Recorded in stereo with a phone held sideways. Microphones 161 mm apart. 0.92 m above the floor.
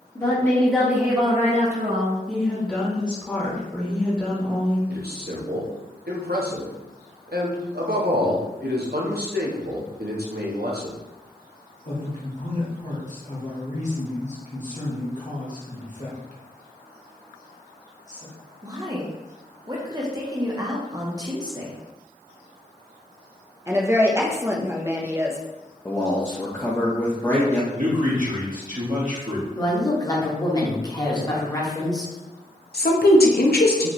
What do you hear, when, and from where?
0.1 s a woman speaking: 25° left (ahead or behind), 1.3 m; by 2.2 s 60° right (ahead or behind), 1.6 m
2.3 s a woman speaking: 5° left (ahead or behind), 1.2 m
4.9 s a man speaking: 70° right (ahead or behind), 1.0 m
11.8 s a man speaking: 50° left (ahead or behind), 1.6 m
18.6 s a woman speaking: 25° right (ahead or behind), 0.7 m
23.7 s a woman speaking: 15° right (ahead or behind), 0.7 m
25.9 s a man speaking: 15° left (ahead or behind), 0.8 m
27.7 s a man speaking: 55° right (ahead or behind), 1.5 m
29.6 s a woman speaking: 25° left (ahead or behind), 1.2 m
32.7 s a woman speaking: 70° left (ahead or behind), 0.7 m